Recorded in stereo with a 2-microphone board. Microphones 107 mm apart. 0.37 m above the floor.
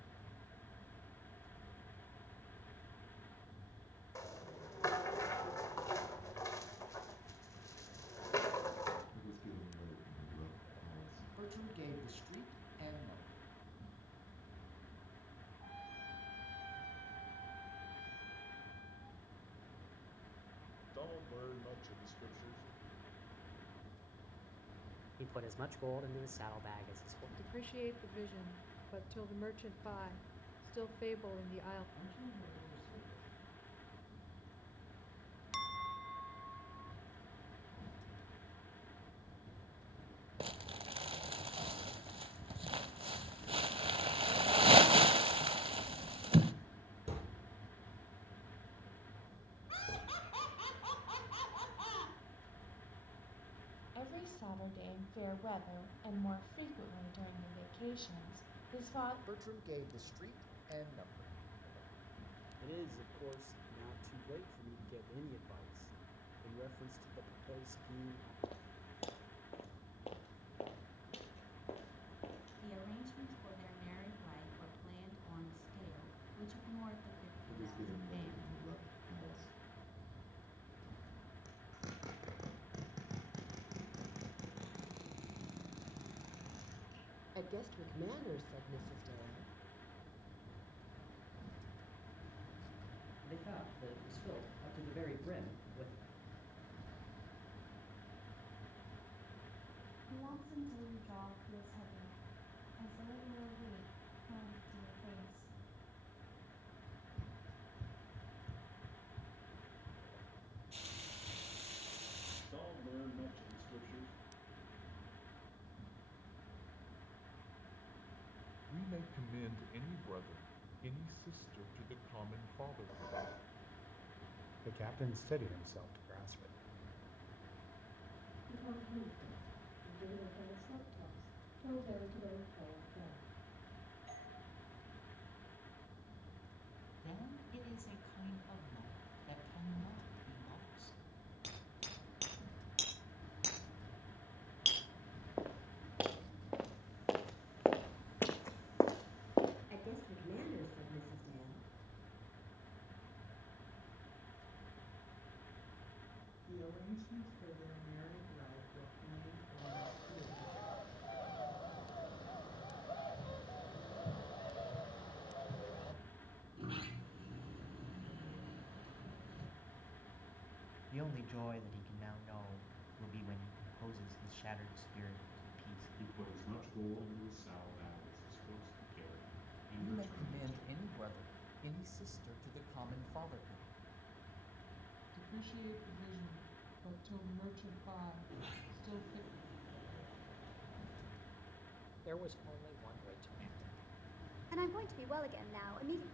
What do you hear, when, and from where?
4.2 s a rattle: 30° left (ahead or behind), 1.5 m
9.1 s a man speaking: 65° left (ahead or behind), 3.5 m
11.4 s a man speaking: 70° right (ahead or behind), 3 m
15.6 s a trumpet: 85° right, 7.5 m
20.9 s a man speaking: 40° left (ahead or behind), 1.7 m
25.2 s a man speaking: 25° right (ahead or behind), 0.9 m
27.4 s a woman speaking: 15° left (ahead or behind), 0.8 m
31.9 s a man speaking: 55° left (ahead or behind), 3.5 m
35.5 s a clink: 5° right (ahead or behind), 0.5 m
40.4 s crumpling: 60° right (ahead or behind), 0.8 m
47.1 s a thud: 75° right (ahead or behind), 8 m
49.7 s laughter: 60° left (ahead or behind), 3.5 m
54.0 s a woman speaking: 50° left (ahead or behind), 1.9 m
59.3 s a man speaking: 35° right (ahead or behind), 1.2 m
62.6 s a man speaking: 25° right (ahead or behind), 0.9 m
68.4 s footsteps: 60° left (ahead or behind), 0.7 m; by 72.5 s 80° left, 4 m
72.6 s a woman speaking: 5° left (ahead or behind), 3 m
77.5 s a man speaking: 40° right (ahead or behind), 6.5 m
81.5 s a zipper: 35° right (ahead or behind), 3.5 m
87.3 s a woman speaking: 40° right (ahead or behind), 1.1 m
93.2 s a man speaking: 5° left (ahead or behind), 7 m
100.1 s a woman speaking: 15° right (ahead or behind), 2.5 m
106.9 s running footsteps: 50° right (ahead or behind), 0.8 m; by 111.7 s 10° right (ahead or behind), 3.5 m
110.7 s frying: 80° right, 7.5 m
112.5 s a man speaking: 15° right (ahead or behind), 7.5 m
118.7 s a man speaking: 15° right (ahead or behind), 1.0 m
122.9 s dishes clattering: 35° left (ahead or behind), 0.8 m
124.7 s a man speaking: 20° right (ahead or behind), 1.0 m
128.5 s a woman speaking: 85° right, 9.5 m
134.1 s a doorbell: 80° right, 10 m
137.0 s a woman speaking: 65° left (ahead or behind), 2.5 m
141.4 s hammering: 85° right, 6.5 m
145.4 s footsteps: 20° right (ahead or behind), 2.5 m; by 149.6 s 45° left (ahead or behind), 1.8 m
149.7 s a woman speaking: 20° right (ahead or behind), 5.5 m
156.5 s a woman speaking: 30° left (ahead or behind), 5.5 m
159.6 s a bird: 45° left (ahead or behind), 2.0 m
166.5 s a sliding door: 55° right (ahead or behind), 3 m
170.9 s a man speaking: 10° left (ahead or behind), 1.9 m
176.0 s a man speaking: 5° right (ahead or behind), 10 m
179.8 s a man speaking: 30° right (ahead or behind), 1.8 m
185.1 s a woman speaking: 45° right (ahead or behind), 2.5 m
188.2 s a sliding door: 80° right, 9.5 m
192.1 s a man speaking: 10° left (ahead or behind), 0.9 m
194.5 s a woman speaking: 25° right (ahead or behind), 1.0 m